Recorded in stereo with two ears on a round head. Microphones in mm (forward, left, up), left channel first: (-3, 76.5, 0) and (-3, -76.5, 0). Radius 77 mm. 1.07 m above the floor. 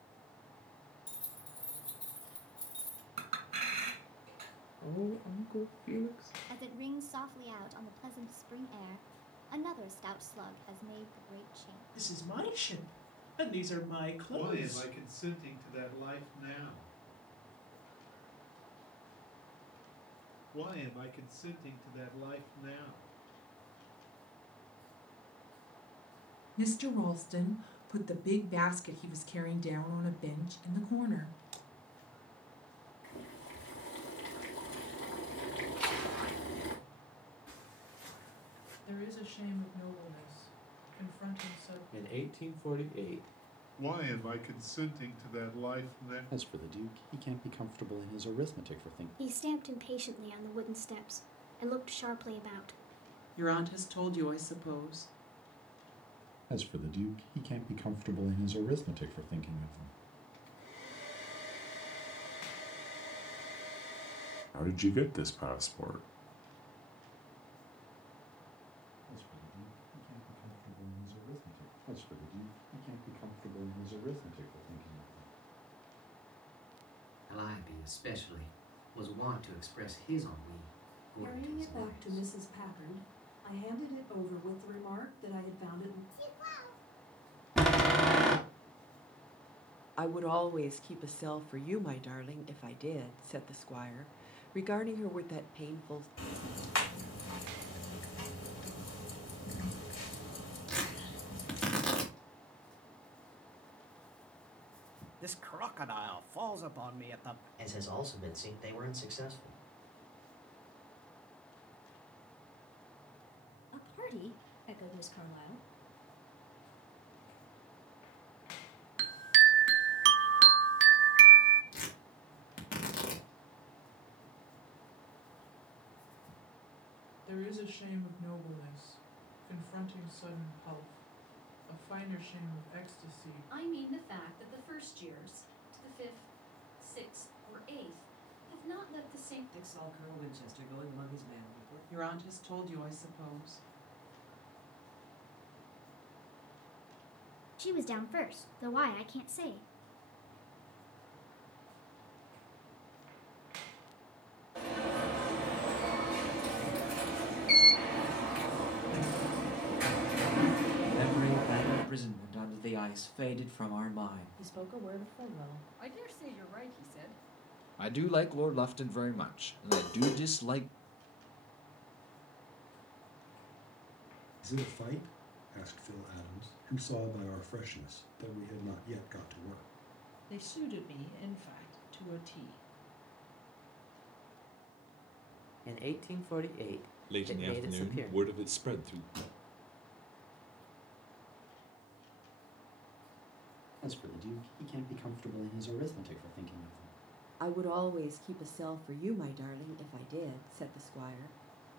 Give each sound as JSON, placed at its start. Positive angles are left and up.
{"t": 1.1, "sound": "keys jangling", "side_deg": 25, "distance_m": 4.0}
{"t": 3.2, "sound": "a clink", "side_deg": -40, "distance_m": 3.0}
{"t": 4.8, "sound": "a woman speaking", "side_deg": 65, "distance_m": 1.0}
{"t": 6.5, "sound": "a woman speaking", "side_deg": -25, "distance_m": 0.9}
{"t": 11.9, "sound": "a woman speaking", "side_deg": 85, "distance_m": 2.5}
{"t": 14.3, "sound": "a man speaking", "side_deg": 55, "distance_m": 2.0}
{"t": 20.5, "sound": "a man speaking", "side_deg": 85, "distance_m": 1.3}
{"t": 26.6, "sound": "a woman speaking", "side_deg": 65, "distance_m": 1.5}
{"t": 31.5, "sound": "a splash", "side_deg": -45, "distance_m": 1.6}
{"t": 33.0, "sound": "boiling", "side_deg": 75, "distance_m": 3.0}
{"t": 35.8, "sound": "a splash", "side_deg": 5, "distance_m": 6.0}
{"t": 37.5, "sound": "footsteps", "side_deg": 10, "distance_m": 4.0}
{"t": 38.9, "sound": "a woman speaking", "side_deg": 65, "distance_m": 2.5}
{"t": 41.9, "sound": "a man speaking", "side_deg": 35, "distance_m": 1.2}
{"t": 43.8, "sound": "a man speaking", "side_deg": 20, "distance_m": 1.6}
{"t": 46.3, "sound": "a man speaking", "side_deg": -30, "distance_m": 0.7}
{"t": 49.2, "sound": "a woman speaking", "side_deg": -35, "distance_m": 1.0}
{"t": 53.4, "sound": "a woman speaking", "side_deg": 85, "distance_m": 1.5}
{"t": 56.5, "sound": "a man speaking", "side_deg": -30, "distance_m": 0.8}
{"t": 60.3, "sound": "a hair dryer", "side_deg": 75, "distance_m": 2.5}
{"t": 64.5, "sound": "a man speaking", "side_deg": 20, "distance_m": 0.6}
{"t": 69.1, "sound": "a man speaking", "side_deg": -20, "distance_m": 5.5}
{"t": 71.9, "sound": "a man speaking", "side_deg": -10, "distance_m": 1.5}
{"t": 77.3, "sound": "a man speaking", "side_deg": 80, "distance_m": 4.0}
{"t": 81.2, "sound": "a woman speaking", "side_deg": 30, "distance_m": 3.5}
{"t": 86.1, "sound": "a child speaking", "side_deg": 80, "distance_m": 1.9}
{"t": 87.6, "sound": "a door slam", "side_deg": 5, "distance_m": 1.8}
{"t": 90.0, "sound": "a woman speaking", "side_deg": 5, "distance_m": 0.8}
{"t": 96.2, "sound": "ticking", "side_deg": 85, "distance_m": 3.0}
{"t": 100.7, "sound": "tearing paper", "side_deg": 5, "distance_m": 2.5}
{"t": 105.2, "sound": "a man speaking", "side_deg": -10, "distance_m": 0.7}
{"t": 107.6, "sound": "a man speaking", "side_deg": -5, "distance_m": 6.0}
{"t": 113.7, "sound": "a woman speaking", "side_deg": 40, "distance_m": 1.4}
{"t": 119.0, "sound": "a chime", "side_deg": -80, "distance_m": 0.8}
{"t": 121.7, "sound": "tearing paper", "side_deg": 55, "distance_m": 1.9}
{"t": 127.3, "sound": "a woman speaking", "side_deg": 35, "distance_m": 3.5}
{"t": 133.5, "sound": "a woman speaking", "side_deg": -10, "distance_m": 5.5}
{"t": 139.5, "sound": "a man speaking", "side_deg": -30, "distance_m": 4.0}
{"t": 141.9, "sound": "a woman speaking", "side_deg": -5, "distance_m": 5.5}
{"t": 147.6, "sound": "a woman speaking", "side_deg": 65, "distance_m": 0.8}
{"t": 154.6, "sound": "an alarm", "side_deg": -5, "distance_m": 6.0}
{"t": 160.8, "sound": "a man speaking", "side_deg": 30, "distance_m": 1.2}
{"t": 164.4, "sound": "a woman speaking", "side_deg": -20, "distance_m": 1.7}
{"t": 165.8, "sound": "a man speaking", "side_deg": 0, "distance_m": 1.7}
{"t": 167.8, "sound": "a man speaking", "side_deg": 35, "distance_m": 0.8}
{"t": 169.7, "sound": "dishes clattering", "side_deg": 40, "distance_m": 0.7}
{"t": 174.4, "sound": "a man speaking", "side_deg": 65, "distance_m": 2.5}
{"t": 180.3, "sound": "a woman speaking", "side_deg": 40, "distance_m": 1.5}
{"t": 185.7, "sound": "a man speaking", "side_deg": 15, "distance_m": 0.7}
{"t": 187.1, "sound": "a man speaking", "side_deg": -40, "distance_m": 0.8}
{"t": 189.1, "sound": "a pop", "side_deg": -35, "distance_m": 3.5}
{"t": 193.8, "sound": "a man speaking", "side_deg": 0, "distance_m": 3.0}
{"t": 197.4, "sound": "a woman speaking", "side_deg": -20, "distance_m": 0.7}